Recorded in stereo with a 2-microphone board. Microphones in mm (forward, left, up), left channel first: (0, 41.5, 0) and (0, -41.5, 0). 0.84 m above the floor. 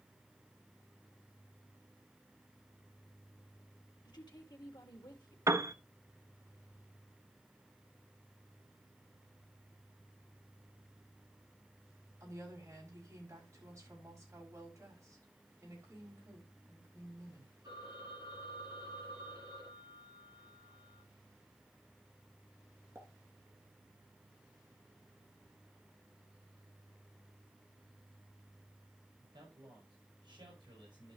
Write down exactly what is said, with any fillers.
Did you take anybody with you? On the other hand, he came back to us from Moscow well-dressed, in a clean coat and clean linen. Help lost, shelterless in the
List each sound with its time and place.
4.0 s a woman speaking: 55° left (ahead or behind), 1.6 m
5.5 s a piano: 40° right (ahead or behind), 0.7 m
12.2 s a woman speaking: 35° right (ahead or behind), 5.5 m
17.6 s a phone ringing: 50° right (ahead or behind), 9 m
22.9 s a pop: 25° right (ahead or behind), 2.5 m
29.2 s a man speaking: 60° right (ahead or behind), 5.5 m